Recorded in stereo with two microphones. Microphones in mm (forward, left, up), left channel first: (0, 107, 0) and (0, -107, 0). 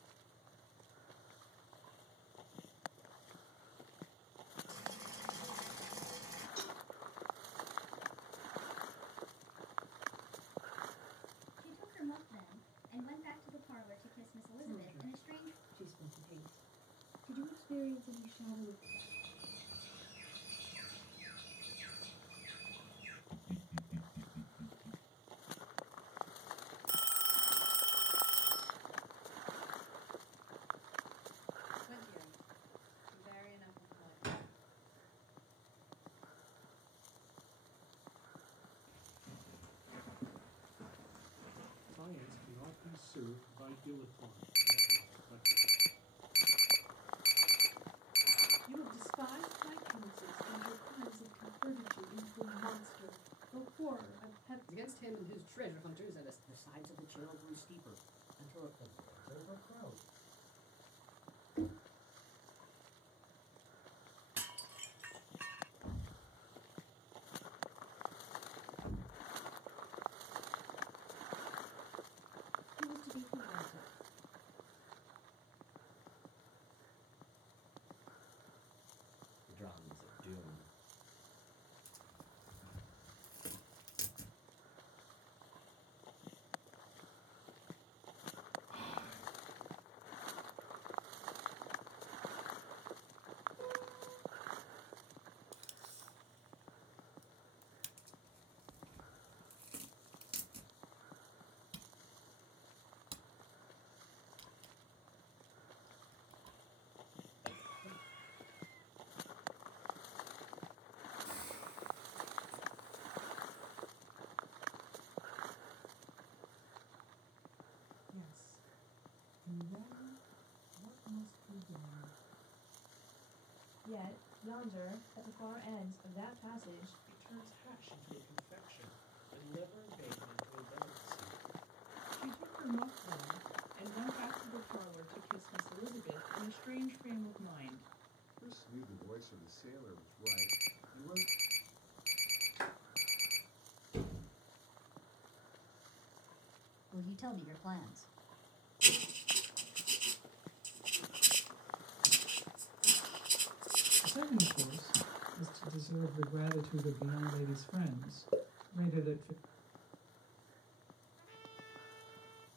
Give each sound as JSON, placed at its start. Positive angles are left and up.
{"t": 4.7, "sound": "boiling", "side_deg": -15, "distance_m": 1.7}
{"t": 6.6, "sound": "a cowbell", "side_deg": -15, "distance_m": 3.0}
{"t": 11.6, "sound": "a woman speaking", "side_deg": 50, "distance_m": 3.0}
{"t": 14.6, "sound": "a woman speaking", "side_deg": 5, "distance_m": 2.0}
{"t": 18.8, "sound": "a bird", "side_deg": 10, "distance_m": 1.4}
{"t": 23.3, "sound": "laughter", "side_deg": 45, "distance_m": 2.5}
{"t": 26.9, "sound": "a phone ringing", "side_deg": -10, "distance_m": 0.5}
{"t": 31.9, "sound": "a woman speaking", "side_deg": 45, "distance_m": 3.0}
{"t": 34.2, "sound": "a gunshot", "side_deg": -65, "distance_m": 0.6}
{"t": 38.9, "sound": "footsteps", "side_deg": 40, "distance_m": 1.5}
{"t": 41.9, "sound": "a man speaking", "side_deg": -25, "distance_m": 1.7}
{"t": 44.5, "sound": "an alarm", "side_deg": 25, "distance_m": 0.7}
{"t": 48.7, "sound": "a woman speaking", "side_deg": 5, "distance_m": 1.4}
{"t": 54.7, "sound": "a man speaking", "side_deg": 55, "distance_m": 2.5}
{"t": 56.5, "sound": "a man speaking", "side_deg": 5, "distance_m": 1.0}
{"t": 58.8, "sound": "a man speaking", "side_deg": 30, "distance_m": 2.5}
{"t": 61.6, "sound": "knocking", "side_deg": 65, "distance_m": 2.0}
{"t": 64.4, "sound": "dishes clattering", "side_deg": -10, "distance_m": 0.6}
{"t": 65.8, "sound": "a thud", "side_deg": 65, "distance_m": 1.5}
{"t": 72.8, "sound": "a woman speaking", "side_deg": 10, "distance_m": 1.5}
{"t": 79.5, "sound": "a man speaking", "side_deg": 5, "distance_m": 1.4}
{"t": 81.8, "sound": "tearing paper", "side_deg": 20, "distance_m": 1.4}
{"t": 88.7, "sound": "whispering", "side_deg": 30, "distance_m": 1.3}
{"t": 93.6, "sound": "a piano", "side_deg": 5, "distance_m": 0.7}
{"t": 95.5, "sound": "tape being pulled", "side_deg": -30, "distance_m": 0.6}
{"t": 98.0, "sound": "tearing paper", "side_deg": -25, "distance_m": 1.3}
{"t": 101.7, "sound": "a camera shutter", "side_deg": -25, "distance_m": 1.1}
{"t": 107.4, "sound": "a cough", "side_deg": 45, "distance_m": 3.0}
{"t": 111.2, "sound": "a hiss", "side_deg": 50, "distance_m": 2.0}
{"t": 118.1, "sound": "a woman speaking", "side_deg": -25, "distance_m": 1.2}
{"t": 123.8, "sound": "a woman speaking", "side_deg": 25, "distance_m": 1.0}
{"t": 127.1, "sound": "a woman speaking", "side_deg": 45, "distance_m": 3.0}
{"t": 132.2, "sound": "a woman speaking", "side_deg": -45, "distance_m": 1.6}
{"t": 138.4, "sound": "a man speaking", "side_deg": 15, "distance_m": 1.5}
{"t": 140.3, "sound": "an alarm", "side_deg": -30, "distance_m": 1.2}
{"t": 142.6, "sound": "a clap", "side_deg": 50, "distance_m": 3.0}
{"t": 143.9, "sound": "a door slam", "side_deg": -20, "distance_m": 2.5}
{"t": 146.9, "sound": "a woman speaking", "side_deg": 15, "distance_m": 1.0}
{"t": 148.8, "sound": "writing", "side_deg": -40, "distance_m": 0.5}
{"t": 154.0, "sound": "a woman speaking", "side_deg": -20, "distance_m": 2.5}
{"t": 158.3, "sound": "a pop", "side_deg": 15, "distance_m": 0.6}
{"t": 161.2, "sound": "a trumpet", "side_deg": 70, "distance_m": 2.0}